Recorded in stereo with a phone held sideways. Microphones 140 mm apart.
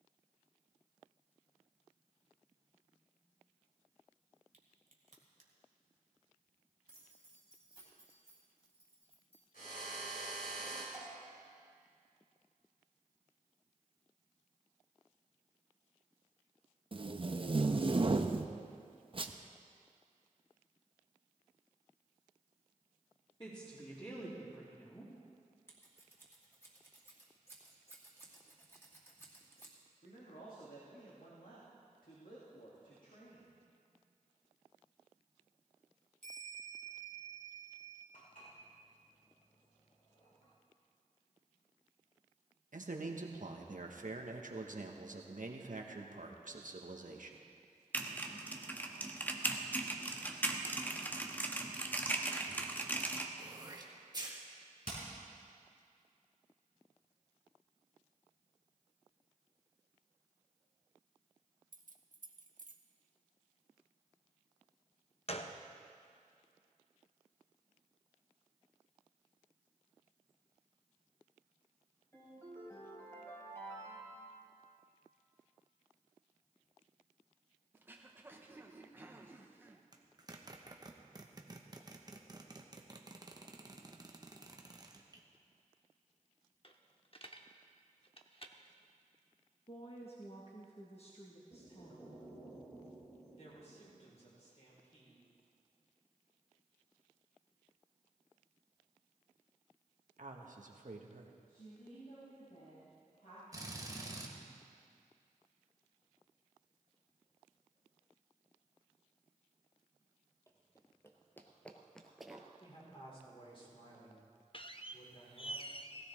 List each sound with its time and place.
4.5 s a crack: 60° right (ahead or behind), 1.8 m
6.9 s keys jangling: 40° left (ahead or behind), 4 m
9.5 s a drill: 85° left, 5.5 m
10.9 s dripping: 10° right (ahead or behind), 4.5 m
16.9 s tape being pulled: 40° right (ahead or behind), 0.6 m
23.4 s a woman speaking: 35° left (ahead or behind), 3 m
25.7 s scissors: 20° left (ahead or behind), 2.5 m
30.0 s a man speaking: 75° left (ahead or behind), 2.5 m
36.2 s a bell: 65° right (ahead or behind), 2.5 m
38.1 s dishes clattering: 75° left (ahead or behind), 6.5 m
42.7 s a man speaking: 65° right (ahead or behind), 1.4 m
47.9 s typing on a keyboard: 10° left (ahead or behind), 1.0 m
53.4 s throat clearing: 30° right (ahead or behind), 1.7 m
54.9 s hammering: 80° left, 5 m
61.7 s keys jangling: 70° right (ahead or behind), 1.0 m
65.3 s a gunshot: 45° left (ahead or behind), 0.8 m
72.1 s a ringtone: 15° left (ahead or behind), 4 m
77.7 s throat clearing: 15° right (ahead or behind), 1.0 m
79.9 s a zipper: 30° right (ahead or behind), 1.0 m
86.6 s a dropped coin: 40° left (ahead or behind), 0.8 m
89.7 s a woman speaking: 45° left (ahead or behind), 1.4 m
91.5 s knocking: 25° left (ahead or behind), 5.5 m
93.4 s a man speaking: 55° left (ahead or behind), 4 m
100.2 s a woman speaking: 65° right (ahead or behind), 1.5 m
101.5 s a woman speaking: 75° left (ahead or behind), 5.5 m
103.5 s a drill: 25° right (ahead or behind), 1.8 m
110.5 s running footsteps: 20° left (ahead or behind), 1.6 m; by 112.5 s 5° right (ahead or behind), 1.3 m
112.6 s a man speaking: 40° left (ahead or behind), 4 m
114.5 s a squeak: 40° left (ahead or behind), 0.6 m